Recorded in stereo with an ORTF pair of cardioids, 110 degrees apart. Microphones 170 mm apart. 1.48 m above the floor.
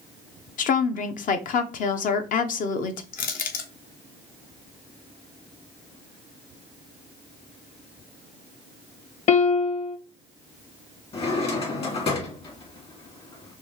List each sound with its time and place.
0.6 s a woman speaking: 55° left, 0.9 m
3.1 s crushing: 55° left, 1.0 m
9.3 s a piano: 45° left, 1.5 m
11.1 s a drawer: 40° left, 1.9 m